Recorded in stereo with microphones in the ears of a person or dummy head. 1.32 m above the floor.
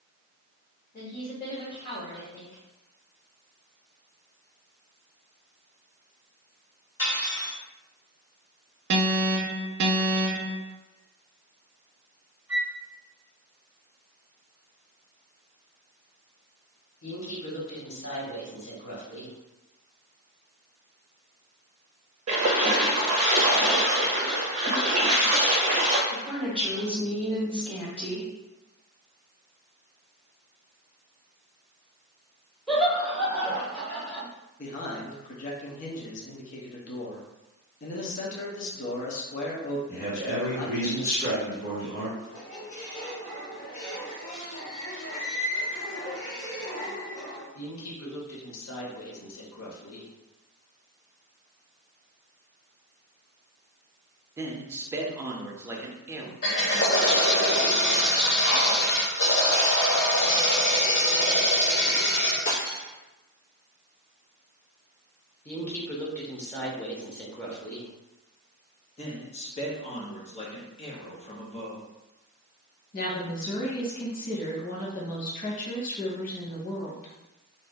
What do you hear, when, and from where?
0.9 s a woman speaking: 35° left (ahead or behind), 1.1 m
7.0 s cutlery clinking: 50° left (ahead or behind), 1.8 m
8.9 s an alarm: 65° right (ahead or behind), 0.6 m
12.5 s a flute: 10° right (ahead or behind), 1.2 m
17.0 s a woman speaking: 75° left (ahead or behind), 1.5 m
22.3 s a splash: 35° right (ahead or behind), 0.7 m
26.1 s a woman speaking: 5° left (ahead or behind), 1.1 m
32.7 s laughter: 5° left (ahead or behind), 1.0 m
34.6 s a man speaking: 40° left (ahead or behind), 0.6 m
39.9 s a man speaking: 50° left (ahead or behind), 1.7 m
42.2 s a squeak: 40° left (ahead or behind), 0.9 m
47.5 s a woman speaking: 85° left, 0.9 m
54.4 s a man speaking: 15° right (ahead or behind), 0.6 m
56.4 s a drill: 65° left (ahead or behind), 1.5 m
62.5 s breaking glass: 65° left (ahead or behind), 1.1 m
65.5 s a woman speaking: 10° left (ahead or behind), 0.7 m
69.0 s a man speaking: 30° left (ahead or behind), 0.7 m
72.9 s a woman speaking: 45° left (ahead or behind), 1.1 m